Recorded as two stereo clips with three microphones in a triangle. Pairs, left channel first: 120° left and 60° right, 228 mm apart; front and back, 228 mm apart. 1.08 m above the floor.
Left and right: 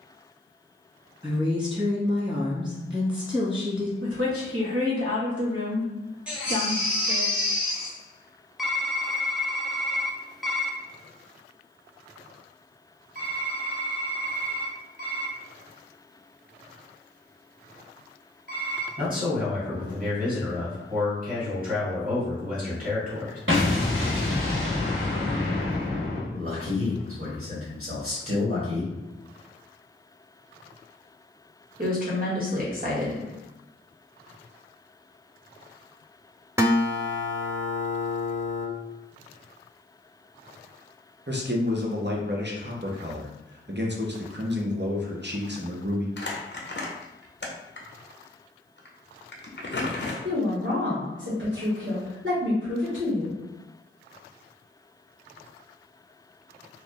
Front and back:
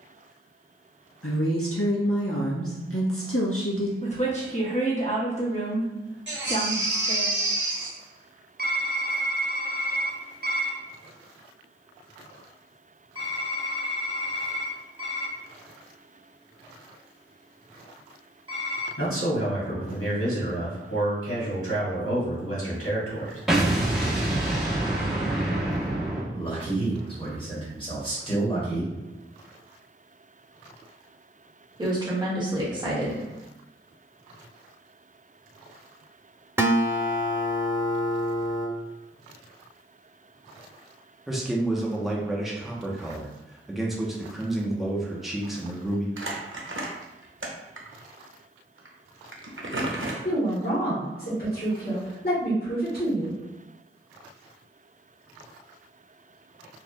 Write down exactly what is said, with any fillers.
I raised her in my arms, and still she did. With which he hurried out of the room, downstairs. Not so, however, with the mere visitor of, or casual traveler over, the Western Territories. Lucky, is what he said to himself. Still lucky. He was tremendously excited. Her skin was of a light reddish copper color, against which the crimson glow of her cheeks and the ruby... You are wrong, said Petruchio. Let me prove it to you.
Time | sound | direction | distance
1.2 | a woman speaking | 10° left | 1.5 m
4.0 | a woman speaking | 60° right | 1.4 m
6.3 | a baby crying | 145° right | 1.5 m
8.6 | typing on a keyboard | 150° right | 0.5 m
13.2 | typing on a keyboard | 115° right | 1.2 m
19.0 | a man speaking | 10° right | 2.0 m
23.5 | an explosion | 90° right | 1.2 m
26.3 | a man speaking | 65° right | 1.7 m
31.8 | a woman speaking | 110° right | 1.4 m
36.6 | a guitar | 115° right | 0.8 m
41.3 | a man speaking | 90° right | 0.8 m
46.2 | crumpling | 155° left | 0.7 m
50.2 | a woman speaking | 40° right | 1.3 m